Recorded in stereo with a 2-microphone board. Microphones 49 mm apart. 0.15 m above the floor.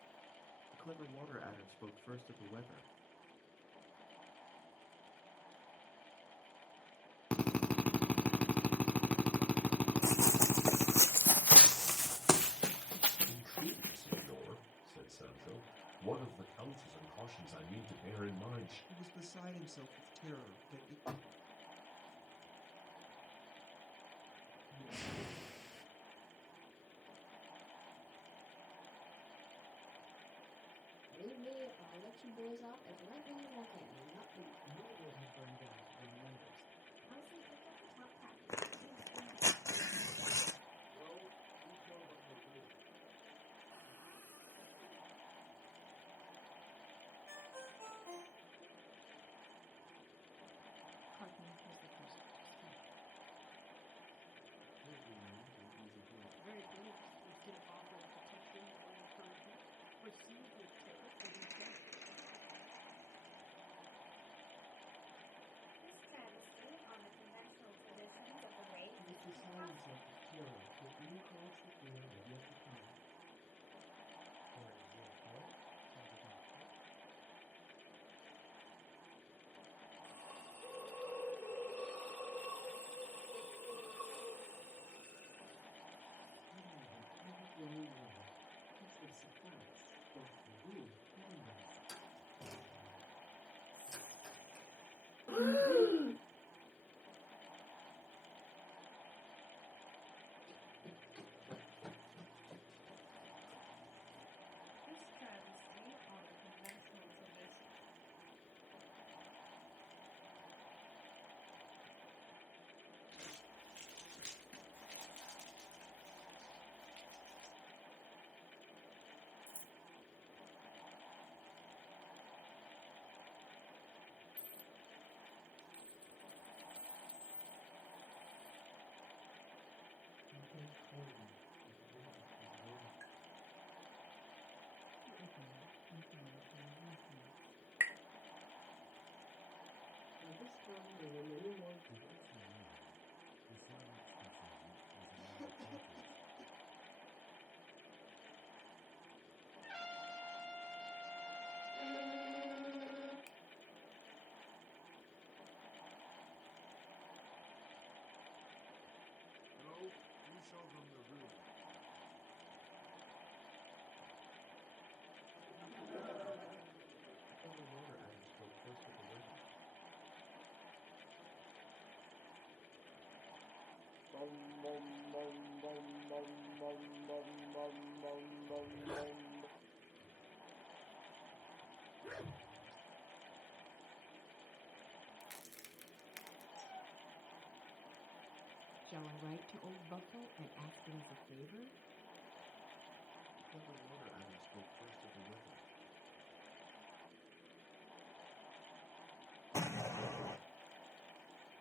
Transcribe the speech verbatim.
The clever water adder spoke first of the weather. Intrigued, Senor, said Sancho. One of the counsels and cautions I mean to bear in mind. He was beside himself with terror, but it... Leave me, I'll let you boys off as lightly as I can, and not be. No one has burned down to bring members. I'll see if that's a top practice. Well, you know what to do. Cartman was the first to say. Very good. We can offer protection or encouragement. Proceed with terror for himself. This travesty on the conventional traditions of the race is the silence of the terror that you cause the fear of yet to come. For example, by the doctor. At this time, there were many more people. The silence consultant was a man of purpose. No, you show them the room. The water adder spoke first of the weather. Shall I write to old Buckle and ask him for favor? The clever water adder spoke first of the weather.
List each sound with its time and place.
0.7 s a man speaking: 40° left (ahead or behind), 1.6 m
7.3 s a drill: 25° left (ahead or behind), 0.7 m
10.0 s running footsteps: 75° left (ahead or behind), 0.9 m; by 14.3 s 30° right (ahead or behind), 1.9 m
13.3 s a man speaking: 5° left (ahead or behind), 6 m
18.9 s a woman speaking: 10° left (ahead or behind), 1.3 m
21.1 s a door slam: 15° left (ahead or behind), 7 m
24.7 s a whoosh: 10° left (ahead or behind), 0.6 m
31.1 s a woman speaking: centre (ahead or behind), 6 m
34.6 s a man speaking: 15° left (ahead or behind), 7.5 m
37.1 s a woman speaking: 5° left (ahead or behind), 7.5 m
38.5 s tearing paper: 80° left, 0.7 m
40.9 s a man speaking: 30° left (ahead or behind), 6 m
43.7 s a cupboard door: 40° left (ahead or behind), 2 m
47.3 s a ringtone: 60° right (ahead or behind), 2.0 m
51.1 s a woman speaking: 20° left (ahead or behind), 1.2 m
54.8 s a man speaking: centre (ahead or behind), 1.8 m
56.4 s a man speaking: 20° left (ahead or behind), 1.3 m
61.2 s a rattle: 60° left (ahead or behind), 1.9 m
65.8 s a woman speaking: 45° left (ahead or behind), 4 m
69.0 s a woman speaking: centre (ahead or behind), 5.5 m
74.5 s a man speaking: 20° left (ahead or behind), 4 m
80.0 s a hiss: 30° left (ahead or behind), 2.5 m
86.5 s a woman speaking: 20° left (ahead or behind), 6.5 m
91.9 s a door slam: centre (ahead or behind), 7 m
93.7 s whispering: 35° left (ahead or behind), 1.9 m
95.3 s breathing: 35° left (ahead or behind), 0.8 m
100.5 s running footsteps: 20° left (ahead or behind), 8 m; by 104.3 s 5° left (ahead or behind), 5.5 m
104.9 s a woman speaking: 45° left (ahead or behind), 4 m
106.6 s a finger snap: 10° left (ahead or behind), 0.8 m
113.1 s crumpling: 25° left (ahead or behind), 5 m
119.5 s scissors: 50° right (ahead or behind), 1.1 m
124.4 s a dropped coin: 20° right (ahead or behind), 1.5 m
130.3 s a man speaking: 25° left (ahead or behind), 3.5 m
133.0 s tapping: 70° left (ahead or behind), 0.8 m
135.0 s a woman speaking: 40° right (ahead or behind), 3 m
137.8 s tapping: 50° right (ahead or behind), 0.5 m
140.2 s a woman speaking: 15° left (ahead or behind), 7 m
141.9 s a man speaking: 55° left (ahead or behind), 2.5 m
145.2 s a cough: centre (ahead or behind), 5.5 m
149.6 s a trumpet: 10° left (ahead or behind), 5 m
151.7 s a violin: 10° left (ahead or behind), 7 m
153.3 s a finger snap: 5° left (ahead or behind), 1.0 m
159.6 s a man speaking: 5° left (ahead or behind), 1.1 m
165.5 s laughter: 10° left (ahead or behind), 7.5 m
167.3 s a man speaking: 15° left (ahead or behind), 7.5 m
174.1 s singing: 35° right (ahead or behind), 1.2 m
178.5 s a zipper: 20° left (ahead or behind), 8.5 m
185.2 s a crack: 5° left (ahead or behind), 1.8 m
186.6 s a cat meowing: 60° left (ahead or behind), 2 m
188.8 s a woman speaking: 25° right (ahead or behind), 1.3 m
193.4 s a man speaking: 5° left (ahead or behind), 1.6 m
199.5 s an explosion: 75° left (ahead or behind), 1.3 m